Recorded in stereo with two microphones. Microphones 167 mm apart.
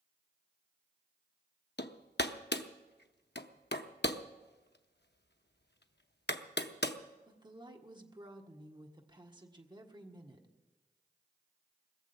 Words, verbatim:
But the light was broadening with the passage of every minute.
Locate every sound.
1.8 s hammering: 75° left (ahead or behind), 0.7 m
7.3 s a woman speaking: 25° right (ahead or behind), 1.4 m